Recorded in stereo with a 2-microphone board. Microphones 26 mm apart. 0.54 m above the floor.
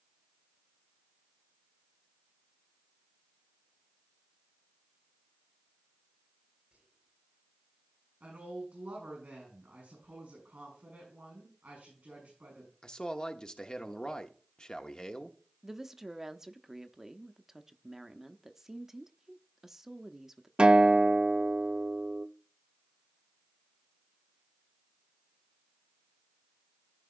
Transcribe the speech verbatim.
An old lover, then. I suppose a confident one. I should judge by the... I saw a light just ahead on the right. Shall we hail? The visitor answered agreeably, with a touch of merriment that seemed to indicate a soul at ease with it.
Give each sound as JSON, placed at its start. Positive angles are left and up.
{"t": 6.7, "sound": "whispering", "side_deg": -45, "distance_m": 7.0}
{"t": 8.2, "sound": "a woman speaking", "side_deg": -75, "distance_m": 6.0}
{"t": 12.8, "sound": "a man speaking", "side_deg": 30, "distance_m": 1.1}
{"t": 15.6, "sound": "a woman speaking", "side_deg": -20, "distance_m": 0.6}
{"t": 20.6, "sound": "a guitar", "side_deg": -40, "distance_m": 0.5}